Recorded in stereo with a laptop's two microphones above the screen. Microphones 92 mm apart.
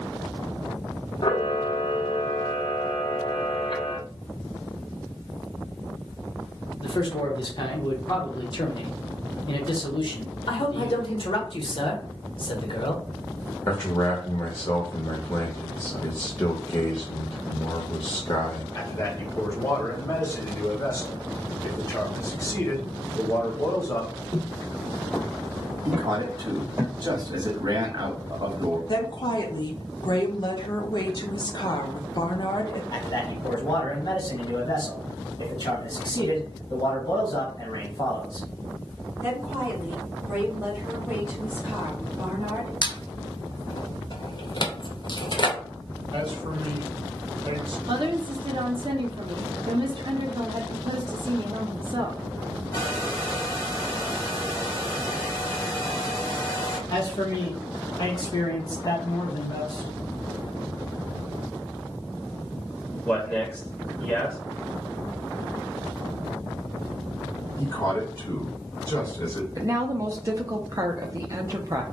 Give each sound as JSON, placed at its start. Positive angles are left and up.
{"t": 1.2, "sound": "a camera shutter", "side_deg": 55, "distance_m": 0.7}
{"t": 6.8, "sound": "a man speaking", "side_deg": 50, "distance_m": 0.9}
{"t": 10.5, "sound": "a man speaking", "side_deg": 60, "distance_m": 0.9}
{"t": 13.7, "sound": "a man speaking", "side_deg": 35, "distance_m": 0.6}
{"t": 18.7, "sound": "a man speaking", "side_deg": 30, "distance_m": 0.9}
{"t": 24.3, "sound": "footsteps", "side_deg": 25, "distance_m": 1.1}
{"t": 25.9, "sound": "a man speaking", "side_deg": -45, "distance_m": 1.1}
{"t": 28.9, "sound": "a woman speaking", "side_deg": 45, "distance_m": 0.6}
{"t": 32.9, "sound": "a man speaking", "side_deg": 45, "distance_m": 1.1}
{"t": 39.2, "sound": "a woman speaking", "side_deg": -30, "distance_m": 0.9}
{"t": 42.8, "sound": "a squeak", "side_deg": 50, "distance_m": 0.5}
{"t": 46.1, "sound": "a man speaking", "side_deg": -55, "distance_m": 0.8}
{"t": 47.9, "sound": "a woman speaking", "side_deg": -55, "distance_m": 0.6}
{"t": 52.7, "sound": "a hair dryer", "side_deg": 40, "distance_m": 1.4}
{"t": 56.9, "sound": "a man speaking", "side_deg": 45, "distance_m": 0.8}
{"t": 63.0, "sound": "a man speaking", "side_deg": 15, "distance_m": 1.1}
{"t": 67.6, "sound": "a man speaking", "side_deg": 40, "distance_m": 1.4}
{"t": 69.6, "sound": "a woman speaking", "side_deg": -35, "distance_m": 0.5}